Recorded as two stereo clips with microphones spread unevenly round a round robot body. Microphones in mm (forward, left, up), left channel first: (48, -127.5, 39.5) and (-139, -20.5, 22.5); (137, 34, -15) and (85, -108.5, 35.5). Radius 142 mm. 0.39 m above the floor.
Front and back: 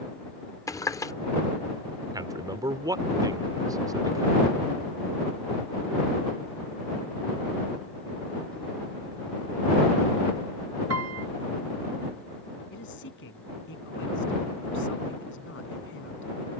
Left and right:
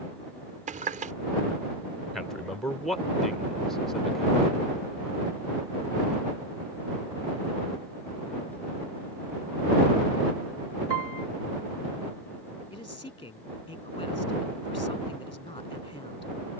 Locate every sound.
0.7 s a running tap: 100° right
2.1 s a man speaking: 110° left
10.9 s a piano: 130° left
12.7 s a man speaking: 15° left